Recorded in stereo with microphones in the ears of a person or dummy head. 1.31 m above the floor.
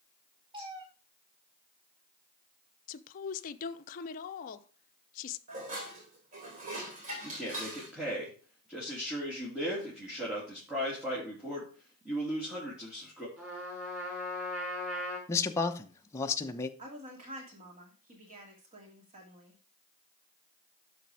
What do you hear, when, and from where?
0.5 s a cat meowing: 35° right (ahead or behind), 1.7 m
2.9 s a woman speaking: 50° left (ahead or behind), 0.7 m
5.5 s dishes clattering: 50° right (ahead or behind), 3 m
7.2 s a man speaking: centre (ahead or behind), 3 m
13.4 s a trumpet: 10° right (ahead or behind), 4.5 m
15.3 s a man speaking: 20° left (ahead or behind), 0.8 m
16.8 s a woman speaking: 45° right (ahead or behind), 2.5 m